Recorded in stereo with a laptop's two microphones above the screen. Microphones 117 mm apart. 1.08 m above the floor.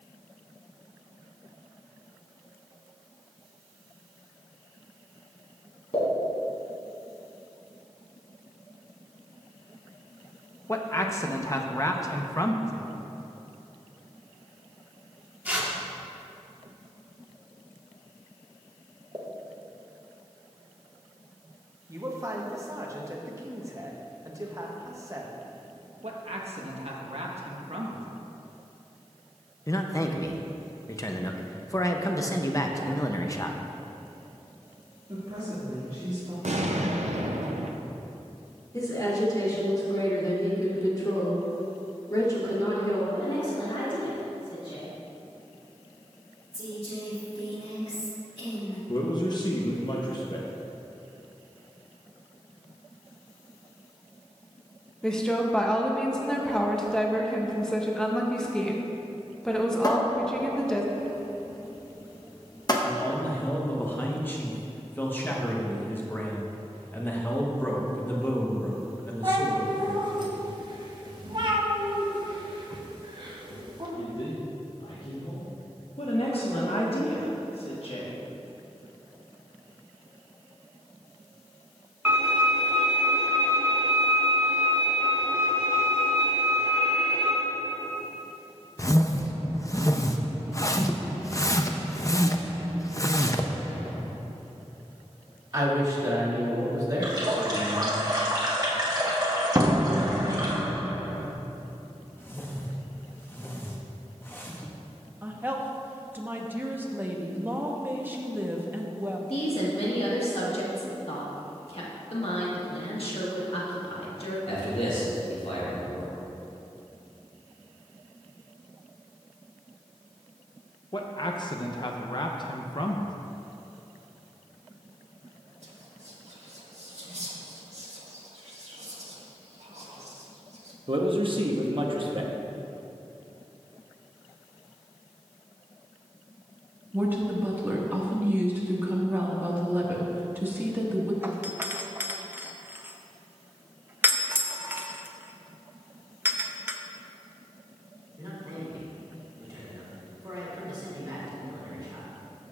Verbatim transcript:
What accident hath wrapped him from it? You will find the sergeant at the King's Head until half past seven. What accident hath wrapped him from it? Do not thank me, returned the Knook, for I have come to send you back to the millinery shop. But presently she spoke. His agitation was greater than he could control. Rachel could not help. An excellent idea, said Jay. D J Phoenix in. Well, it was received with much respect. They strove by all the means in their power to divert him from such an unlucky scheme, but it was all preaching in the desert. And on the helm of a high chief fell shatteringly his brand, and the helm broke, and the bow broke, and the sword broke. What an excellent idea, said Jay. I wish that I knew what was there. A health to my dearest lady. Long may she live and well. These and many other subjects of thought kept the mind of Nan Sherwood occupied during. After this, he fired the war. What accident hath wrapped him from it? Well, it was received with much respect. Morton the butler often used to come round about eleven to see that the wood.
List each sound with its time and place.
5.9 s a pop: 70° left (ahead or behind), 2.5 m
10.7 s a man speaking: 25° left (ahead or behind), 0.8 m
15.4 s tearing paper: 15° right (ahead or behind), 1.3 m
19.1 s a pop: 35° right (ahead or behind), 0.7 m
21.9 s a man speaking: 25° right (ahead or behind), 0.8 m
26.0 s a man speaking: 60° right (ahead or behind), 1.2 m
29.7 s a man speaking: 30° left (ahead or behind), 0.5 m
35.1 s a woman speaking: 40° right (ahead or behind), 2 m
36.4 s an explosion: 80° right, 0.5 m
38.7 s a woman speaking: 30° left (ahead or behind), 3 m
43.1 s a woman speaking: 50° left (ahead or behind), 2 m
46.5 s a woman speaking: 55° left (ahead or behind), 2.5 m
48.9 s a man speaking: 40° left (ahead or behind), 0.7 m
55.0 s a woman speaking: 5° left (ahead or behind), 0.6 m
59.8 s a cupboard door: 35° left (ahead or behind), 1.0 m
62.8 s a man speaking: 15° left (ahead or behind), 0.9 m
69.2 s a cat meowing: 45° right (ahead or behind), 1.6 m
74.0 s a man speaking: 60° left (ahead or behind), 2.5 m
76.0 s a woman speaking: 60° left (ahead or behind), 1.1 m
82.0 s a violin: 15° right (ahead or behind), 1.4 m
88.8 s a whoosh: 30° left (ahead or behind), 0.6 m
95.5 s a man speaking: 30° right (ahead or behind), 2.5 m
97.0 s a running tap: 35° right (ahead or behind), 1.3 m
99.5 s a door slam: 30° right (ahead or behind), 1.0 m
102.2 s a whoosh: 20° left (ahead or behind), 0.6 m
105.2 s a woman speaking: 15° right (ahead or behind), 0.9 m
109.3 s a woman speaking: 60° left (ahead or behind), 1.5 m
114.5 s a man speaking: 80° left, 3 m
120.9 s a man speaking: 40° left (ahead or behind), 0.6 m
125.6 s whispering: 70° right (ahead or behind), 1.7 m
130.9 s a man speaking: 45° right (ahead or behind), 0.8 m
136.9 s a woman speaking: 15° right (ahead or behind), 1.7 m
141.2 s a doorbell: 15° right (ahead or behind), 0.6 m
148.2 s a man speaking: 30° right (ahead or behind), 1.8 m